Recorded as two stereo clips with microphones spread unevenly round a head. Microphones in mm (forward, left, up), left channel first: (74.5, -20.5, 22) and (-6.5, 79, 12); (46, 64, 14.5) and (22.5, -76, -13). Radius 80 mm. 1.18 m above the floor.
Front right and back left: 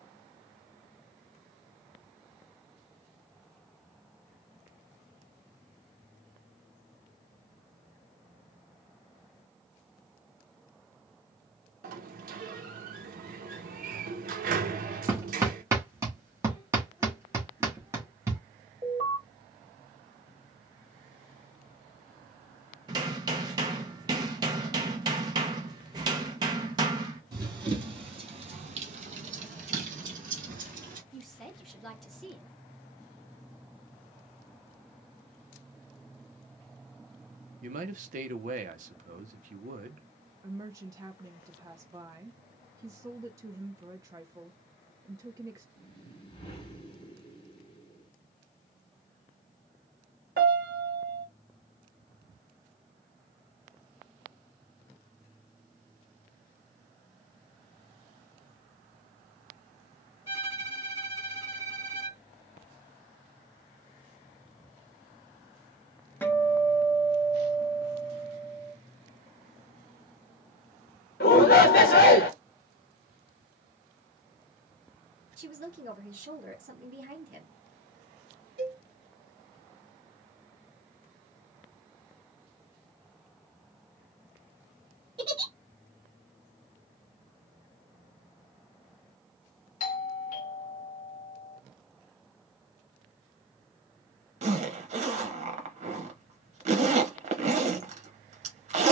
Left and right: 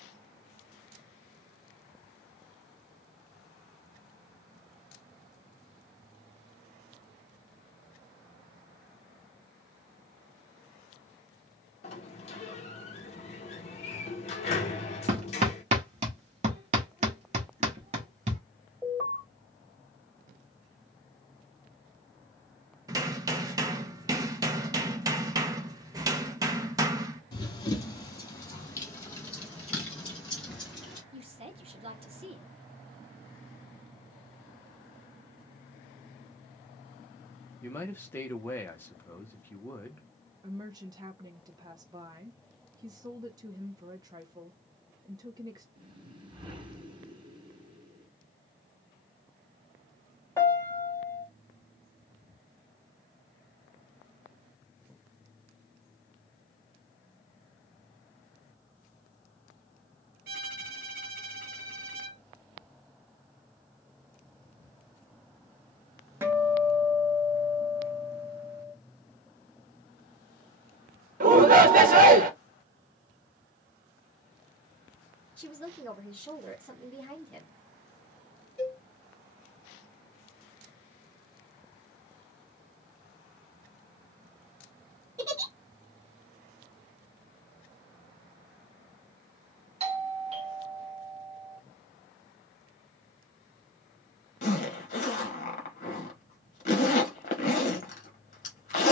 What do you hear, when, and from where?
11.8 s a sliding door: 125° left, 0.7 m
15.1 s hammering: 155° right, 1.1 m
18.8 s an alarm: 175° left, 2 m
22.9 s hammering: 170° right, 0.5 m
27.3 s running footsteps: 85° left, 1.4 m; by 31.0 s 165° left, 2.5 m
31.1 s a woman speaking: 140° right, 0.9 m
37.6 s a man speaking: 160° left, 0.7 m
40.4 s a woman speaking: 165° right, 0.6 m
45.8 s a whoosh: 45° right, 1.3 m
50.4 s a piano: 150° left, 1.0 m
60.3 s a violin: 115° right, 1.4 m
66.2 s a guitar: 25° right, 0.6 m
71.2 s a shout: 75° right, 0.8 m
75.4 s a woman speaking: 165° left, 1.8 m
78.6 s a cowbell: 160° left, 1.8 m
85.2 s a giggle: 170° right, 2 m
89.8 s a doorbell: 65° right, 0.8 m
94.4 s a zipper: 125° left, 1.0 m